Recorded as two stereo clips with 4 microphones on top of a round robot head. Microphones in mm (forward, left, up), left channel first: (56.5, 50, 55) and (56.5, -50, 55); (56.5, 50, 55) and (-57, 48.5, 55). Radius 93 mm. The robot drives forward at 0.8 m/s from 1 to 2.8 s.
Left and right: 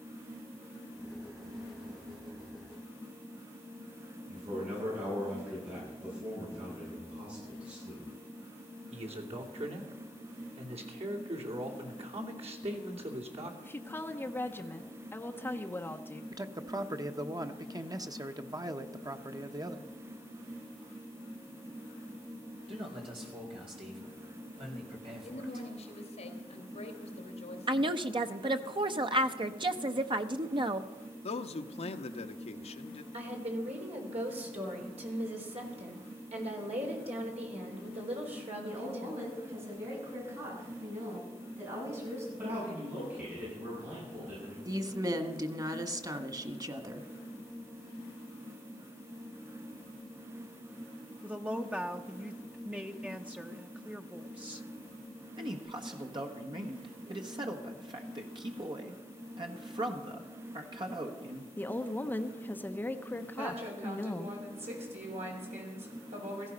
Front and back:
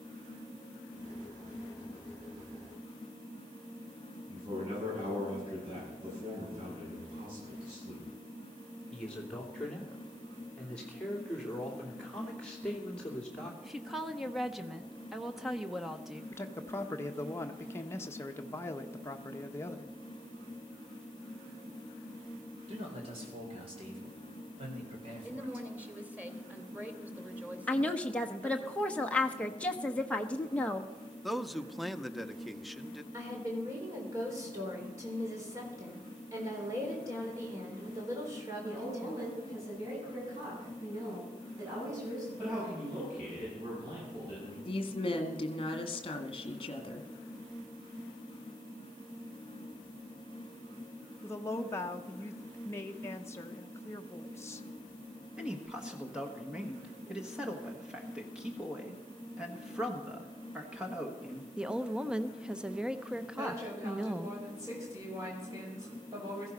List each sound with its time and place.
4.3 s a man speaking: 125° right, 9 m
8.9 s a man speaking: 80° right, 3 m
13.6 s a woman speaking: 95° left, 0.9 m
16.3 s a man speaking: 55° right, 1.1 m
22.7 s a man speaking: 135° right, 4 m
25.2 s a woman speaking: 105° left, 3 m
27.7 s a woman speaking: 75° right, 0.9 m
31.2 s a man speaking: 90° left, 1.0 m
33.1 s a woman speaking: 110° right, 4 m
38.6 s a woman speaking: 115° right, 9 m
42.4 s a man speaking: 120° right, 8 m
44.6 s a woman speaking: 45° right, 1.7 m
51.2 s a woman speaking: 25° right, 0.9 m
55.4 s a man speaking: 100° right, 1.4 m
61.6 s a woman speaking: 115° left, 0.9 m
63.4 s a woman speaking: 110° right, 5.5 m